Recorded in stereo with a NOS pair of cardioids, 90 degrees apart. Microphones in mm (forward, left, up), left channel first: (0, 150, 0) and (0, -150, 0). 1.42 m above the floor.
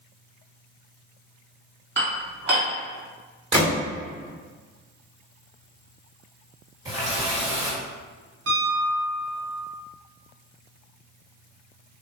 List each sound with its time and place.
2.0 s dishes clattering: 35° right, 1.3 m
3.5 s a gunshot: 20° right, 1.4 m
6.8 s a running tap: 10° right, 1.5 m
8.5 s a piano: 50° right, 1.2 m